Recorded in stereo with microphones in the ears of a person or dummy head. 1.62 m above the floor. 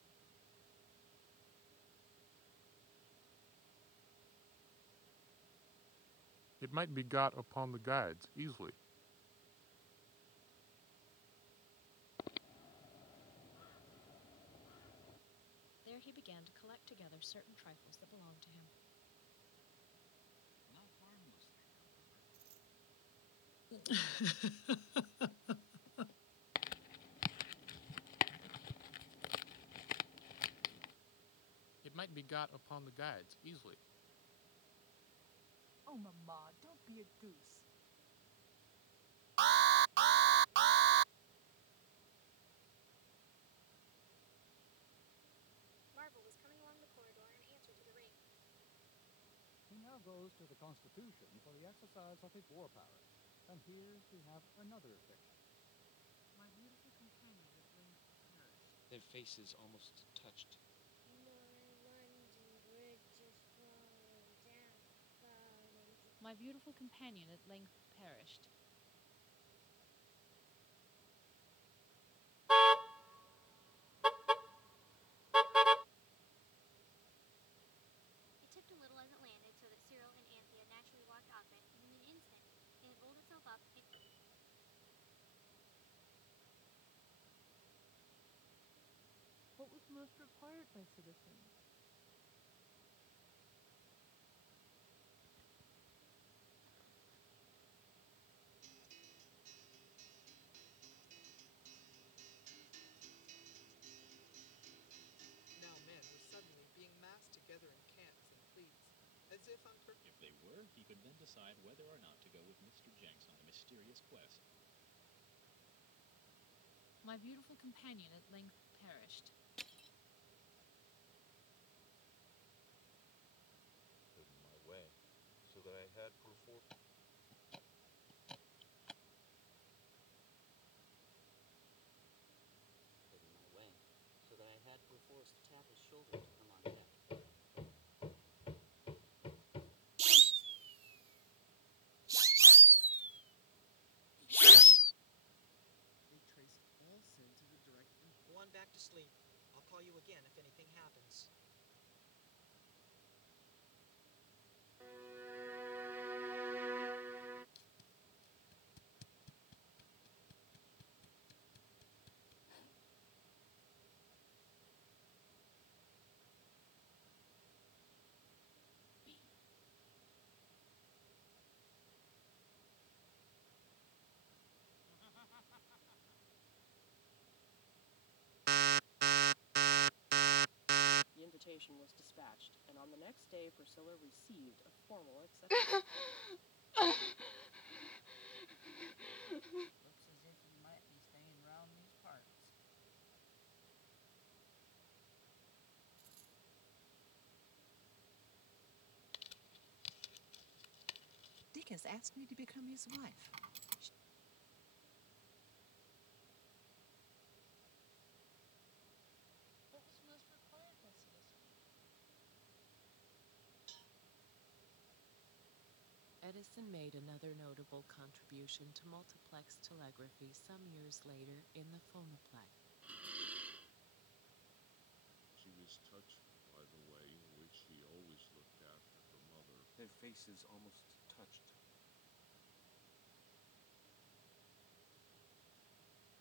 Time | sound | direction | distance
6.6 | a man speaking | 10° right (ahead or behind) | ?
12.2 | breathing | 25° left (ahead or behind) | ?
15.8 | a woman speaking | 80° left | ?
20.7 | a man speaking | 70° left (ahead or behind) | ?
22.3 | a dropped coin | 30° right (ahead or behind) | ?
23.7 | a giggle | 80° left | ?
26.6 | crumpling | 20° left (ahead or behind) | ?
31.8 | a man speaking | 80° left | ?
35.9 | a woman speaking | 15° right (ahead or behind) | ?
39.4 | an alarm | 55° right (ahead or behind) | ?
45.9 | a woman speaking | 45° right (ahead or behind) | ?
49.7 | a man speaking | 25° left (ahead or behind) | ?
56.3 | a woman speaking | 20° left (ahead or behind) | ?
58.9 | a man speaking | 35° left (ahead or behind) | ?
61.1 | singing | 40° right (ahead or behind) | ?
66.2 | a woman speaking | centre (ahead or behind) | ?
72.5 | a car horn | centre (ahead or behind) | ?
78.4 | a woman speaking | 75° right (ahead or behind) | ?
83.9 | a piano | 30° right (ahead or behind) | ?
89.6 | a woman speaking | 10° right (ahead or behind) | ?
95.2 | footsteps | 65° right (ahead or behind) | ?
98.6 | a guitar | 40° right (ahead or behind) | ?
105.6 | a woman speaking | 70° left (ahead or behind) | ?
110.0 | a man speaking | 40° right (ahead or behind) | ?
117.0 | a woman speaking | 80° left | ?
119.6 | crushing | 5° left (ahead or behind) | ?
124.2 | a man speaking | 20° left (ahead or behind) | ?
126.7 | ticking | 5° left (ahead or behind) | ?
133.1 | a man speaking | 25° right (ahead or behind) | ?
136.1 | hammering | 35° left (ahead or behind) | ?
140.0 | a siren | 35° right (ahead or behind) | ?
146.1 | a man speaking | 75° left (ahead or behind) | ?
148.3 | a man speaking | 55° right (ahead or behind) | ?
154.8 | a violin | 10° right (ahead or behind) | ?
157.6 | tape being pulled | 60° left (ahead or behind) | ?
162.4 | a whoosh | 60° left (ahead or behind) | ?
169.1 | whispering | 30° left (ahead or behind) | ?
174.8 | laughter | 65° left (ahead or behind) | ?
178.5 | an alarm | 50° right (ahead or behind) | ?
181.2 | a woman speaking | 25° left (ahead or behind) | ?
185.5 | a gasp | 10° left (ahead or behind) | ?
189.8 | a man speaking | 55° left (ahead or behind) | ?
196.0 | a dropped coin | 75° right (ahead or behind) | ?
199.1 | crumpling | 35° left (ahead or behind) | ?
201.5 | a woman speaking | 50° right (ahead or behind) | ?
202.9 | a dropped coin | 30° right (ahead or behind) | ?
209.7 | a woman speaking | 20° right (ahead or behind) | ?
213.7 | a cowbell | 80° right | ?
216.2 | a woman speaking | 75° right (ahead or behind) | ?
222.8 | dishes clattering | 5° right (ahead or behind) | ?
225.4 | a man speaking | 20° right (ahead or behind) | ?
229.8 | a man speaking | 15° left (ahead or behind) | ?